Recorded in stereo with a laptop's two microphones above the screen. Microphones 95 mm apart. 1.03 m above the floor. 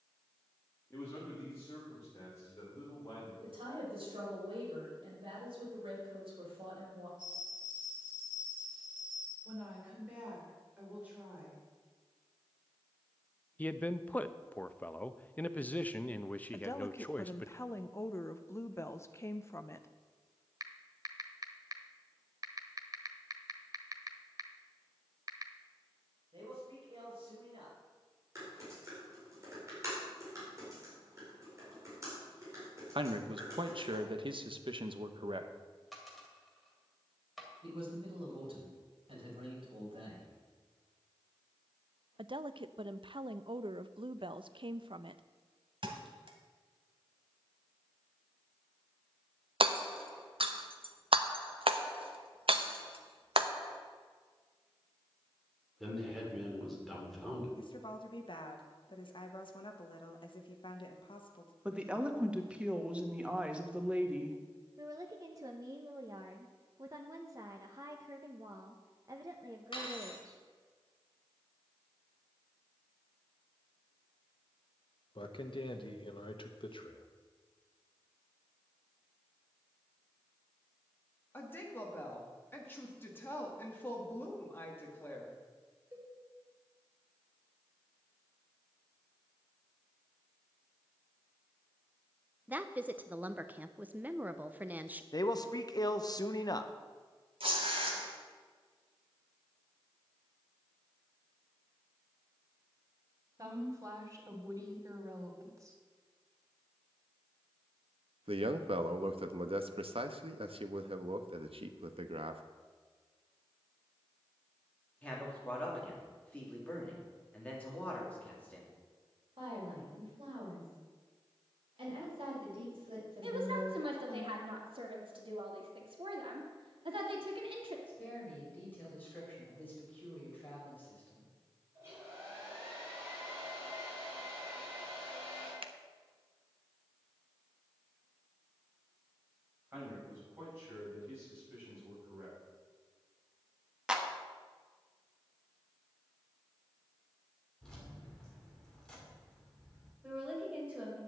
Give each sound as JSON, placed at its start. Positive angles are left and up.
{"t": 0.9, "sound": "a man speaking", "side_deg": 25, "distance_m": 1.6}
{"t": 3.4, "sound": "a woman speaking", "side_deg": -70, "distance_m": 5.0}
{"t": 7.2, "sound": "a bell", "side_deg": -10, "distance_m": 4.5}
{"t": 9.4, "sound": "a woman speaking", "side_deg": -15, "distance_m": 4.0}
{"t": 13.6, "sound": "a man speaking", "side_deg": 15, "distance_m": 0.7}
{"t": 16.5, "sound": "a woman speaking", "side_deg": 30, "distance_m": 0.6}
{"t": 20.6, "sound": "typing on a keyboard", "side_deg": -40, "distance_m": 1.1}
{"t": 26.3, "sound": "a man speaking", "side_deg": -75, "distance_m": 6.5}
{"t": 28.4, "sound": "typing on a keyboard", "side_deg": -35, "distance_m": 4.5}
{"t": 33.0, "sound": "a man speaking", "side_deg": -65, "distance_m": 0.9}
{"t": 35.9, "sound": "a dropped coin", "side_deg": 0, "distance_m": 2.0}
{"t": 37.6, "sound": "a man speaking", "side_deg": -70, "distance_m": 4.0}
{"t": 42.2, "sound": "a woman speaking", "side_deg": -65, "distance_m": 0.5}
{"t": 45.8, "sound": "a thud", "side_deg": -65, "distance_m": 1.6}
{"t": 49.6, "sound": "hammering", "side_deg": -70, "distance_m": 0.9}
{"t": 55.8, "sound": "a man speaking", "side_deg": 0, "distance_m": 3.0}
{"t": 57.6, "sound": "a woman speaking", "side_deg": 60, "distance_m": 1.4}
{"t": 61.6, "sound": "a woman speaking", "side_deg": -10, "distance_m": 1.6}
{"t": 64.8, "sound": "a woman speaking", "side_deg": -40, "distance_m": 1.1}
{"t": 69.7, "sound": "cutlery clinking", "side_deg": 65, "distance_m": 3.5}
{"t": 75.2, "sound": "a man speaking", "side_deg": 65, "distance_m": 1.0}
{"t": 81.3, "sound": "a woman speaking", "side_deg": 20, "distance_m": 1.8}
{"t": 85.9, "sound": "a cowbell", "side_deg": -25, "distance_m": 3.5}
{"t": 92.5, "sound": "a woman speaking", "side_deg": -20, "distance_m": 0.5}
{"t": 95.1, "sound": "a man speaking", "side_deg": 45, "distance_m": 0.8}
{"t": 97.4, "sound": "tearing paper", "side_deg": -75, "distance_m": 1.8}
{"t": 103.4, "sound": "a woman speaking", "side_deg": -35, "distance_m": 2.5}
{"t": 108.3, "sound": "a man speaking", "side_deg": -80, "distance_m": 0.9}
{"t": 115.0, "sound": "a man speaking", "side_deg": 15, "distance_m": 2.5}
{"t": 119.4, "sound": "a woman speaking", "side_deg": -70, "distance_m": 5.5}
{"t": 123.2, "sound": "a woman speaking", "side_deg": -65, "distance_m": 2.5}
{"t": 127.9, "sound": "a woman speaking", "side_deg": 20, "distance_m": 4.5}
{"t": 131.8, "sound": "a hair dryer", "side_deg": -30, "distance_m": 4.0}
{"t": 135.6, "sound": "a finger snap", "side_deg": -70, "distance_m": 0.8}
{"t": 139.7, "sound": "a man speaking", "side_deg": -25, "distance_m": 6.0}
{"t": 143.9, "sound": "a clap", "side_deg": -10, "distance_m": 1.0}
{"t": 147.6, "sound": "keys jangling", "side_deg": 10, "distance_m": 2.5}
{"t": 150.0, "sound": "a woman speaking", "side_deg": -15, "distance_m": 4.0}